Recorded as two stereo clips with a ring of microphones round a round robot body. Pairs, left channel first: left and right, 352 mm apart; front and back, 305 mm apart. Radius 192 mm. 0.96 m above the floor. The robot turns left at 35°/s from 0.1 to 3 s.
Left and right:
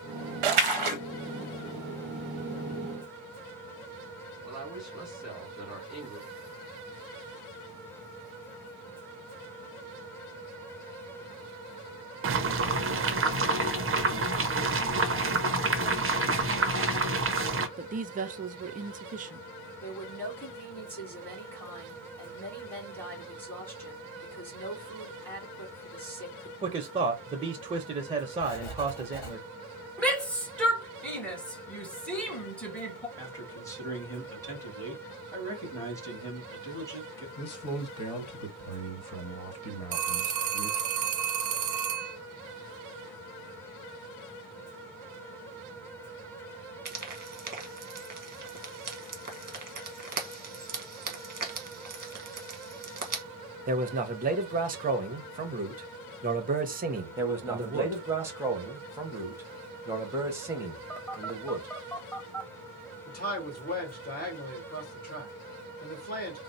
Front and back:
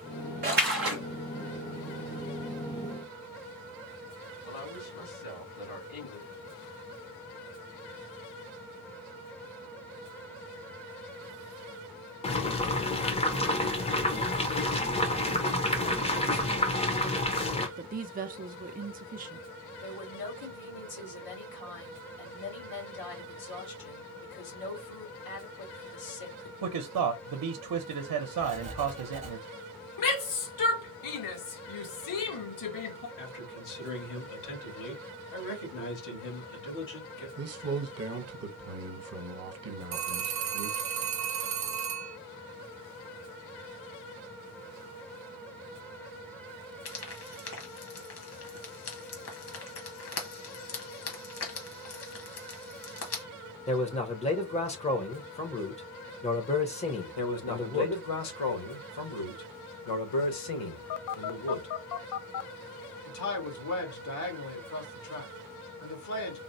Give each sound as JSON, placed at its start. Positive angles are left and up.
{"t": 0.4, "sound": "a splash", "azimuth_deg": -115, "distance_m": 0.8}
{"t": 4.4, "sound": "a woman speaking", "azimuth_deg": 0, "distance_m": 2.5}
{"t": 12.2, "sound": "boiling", "azimuth_deg": -60, "distance_m": 0.7}
{"t": 17.8, "sound": "a woman speaking", "azimuth_deg": -140, "distance_m": 0.5}
{"t": 19.8, "sound": "a woman speaking", "azimuth_deg": 5, "distance_m": 2.5}
{"t": 26.6, "sound": "a man speaking", "azimuth_deg": -160, "distance_m": 0.7}
{"t": 28.4, "sound": "writing", "azimuth_deg": 115, "distance_m": 1.1}
{"t": 30.0, "sound": "a shout", "azimuth_deg": 5, "distance_m": 1.3}
{"t": 33.2, "sound": "a man speaking", "azimuth_deg": 10, "distance_m": 2.5}
{"t": 37.4, "sound": "a man speaking", "azimuth_deg": 140, "distance_m": 1.1}
{"t": 39.9, "sound": "a phone ringing", "azimuth_deg": -135, "distance_m": 1.0}
{"t": 46.9, "sound": "frying", "azimuth_deg": -30, "distance_m": 1.1}
{"t": 53.7, "sound": "a man speaking", "azimuth_deg": -50, "distance_m": 0.9}
{"t": 57.2, "sound": "a man speaking", "azimuth_deg": -5, "distance_m": 1.2}
{"t": 60.9, "sound": "a phone buzzing", "azimuth_deg": 5, "distance_m": 0.5}
{"t": 63.1, "sound": "a man speaking", "azimuth_deg": 25, "distance_m": 1.9}